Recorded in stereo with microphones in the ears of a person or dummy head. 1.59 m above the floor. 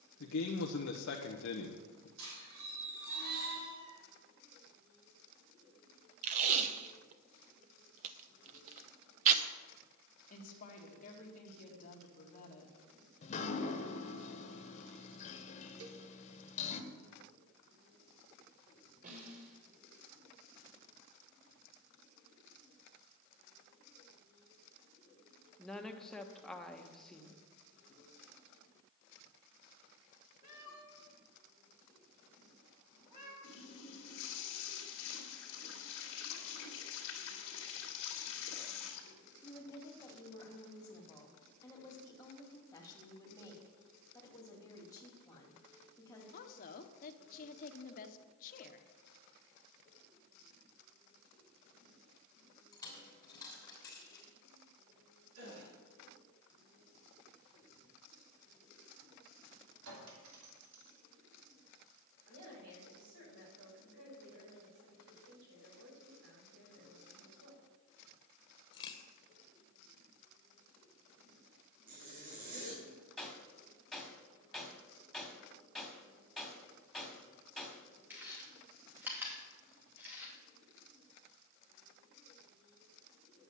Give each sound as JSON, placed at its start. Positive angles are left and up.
{"t": 0.2, "sound": "a man speaking", "side_deg": 70, "distance_m": 1.0}
{"t": 2.2, "sound": "a squeak", "side_deg": -70, "distance_m": 3.0}
{"t": 6.2, "sound": "tape being pulled", "side_deg": -40, "distance_m": 0.8}
{"t": 10.3, "sound": "a woman speaking", "side_deg": 40, "distance_m": 2.0}
{"t": 13.2, "sound": "dripping", "side_deg": 45, "distance_m": 1.3}
{"t": 15.8, "sound": "a cowbell", "side_deg": -70, "distance_m": 1.2}
{"t": 19.0, "sound": "a snare drum", "side_deg": -45, "distance_m": 3.5}
{"t": 25.6, "sound": "a woman speaking", "side_deg": 5, "distance_m": 1.2}
{"t": 30.4, "sound": "a cat meowing", "side_deg": -25, "distance_m": 3.5}
{"t": 33.4, "sound": "a running tap", "side_deg": 70, "distance_m": 2.5}
{"t": 39.4, "sound": "a woman speaking", "side_deg": 15, "distance_m": 3.0}
{"t": 46.3, "sound": "a woman speaking", "side_deg": 45, "distance_m": 1.1}
{"t": 52.7, "sound": "a dropped coin", "side_deg": 15, "distance_m": 3.0}
{"t": 55.4, "sound": "a gasp", "side_deg": -80, "distance_m": 4.0}
{"t": 59.9, "sound": "a clink", "side_deg": -75, "distance_m": 2.5}
{"t": 62.3, "sound": "a woman speaking", "side_deg": -80, "distance_m": 6.5}
{"t": 68.7, "sound": "a crack", "side_deg": 25, "distance_m": 1.4}
{"t": 71.9, "sound": "a zipper", "side_deg": -45, "distance_m": 3.0}
{"t": 73.2, "sound": "a gunshot", "side_deg": 0, "distance_m": 2.0}
{"t": 78.1, "sound": "chewing", "side_deg": -10, "distance_m": 2.5}